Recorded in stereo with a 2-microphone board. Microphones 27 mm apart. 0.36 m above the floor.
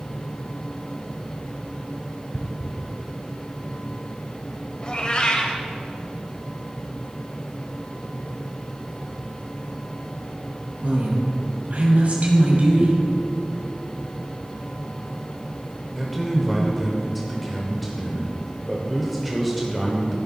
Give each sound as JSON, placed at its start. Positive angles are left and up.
{"t": 2.3, "sound": "ticking", "side_deg": -10, "distance_m": 1.8}
{"t": 4.8, "sound": "a cat meowing", "side_deg": 35, "distance_m": 0.9}
{"t": 10.8, "sound": "a woman speaking", "side_deg": -55, "distance_m": 2.0}
{"t": 16.0, "sound": "a man speaking", "side_deg": 0, "distance_m": 1.1}